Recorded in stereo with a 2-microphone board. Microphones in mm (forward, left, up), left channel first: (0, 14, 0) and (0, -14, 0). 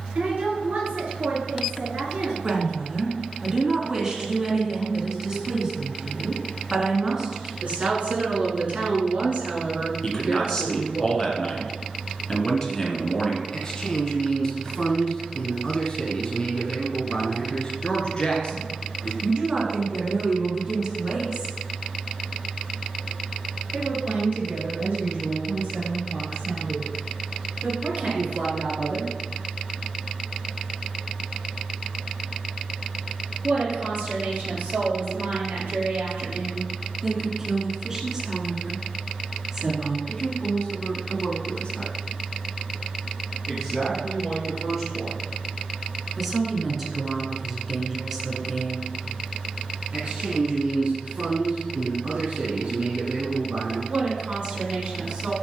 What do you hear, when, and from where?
0.1 s a woman speaking: 60° right (ahead or behind), 3 m
2.4 s a woman speaking: 25° right (ahead or behind), 2 m
7.6 s a woman speaking: 45° right (ahead or behind), 2.5 m
10.0 s a man speaking: 15° left (ahead or behind), 1.7 m
13.5 s a man speaking: 25° left (ahead or behind), 1.5 m
17.8 s a man speaking: 35° left (ahead or behind), 2 m
19.2 s a woman speaking: 30° right (ahead or behind), 1.8 m
23.7 s a woman speaking: 60° right (ahead or behind), 3.5 m
27.8 s a man speaking: 55° right (ahead or behind), 3 m
33.4 s a woman speaking: 70° right (ahead or behind), 3 m
37.0 s a woman speaking: 20° right (ahead or behind), 1.9 m
40.1 s a woman speaking: 35° left (ahead or behind), 1.6 m
43.5 s a man speaking: 10° right (ahead or behind), 3.5 m
46.2 s a woman speaking: 5° right (ahead or behind), 1.8 m
49.9 s a man speaking: 40° right (ahead or behind), 1.7 m
53.9 s a woman speaking: 35° right (ahead or behind), 1.9 m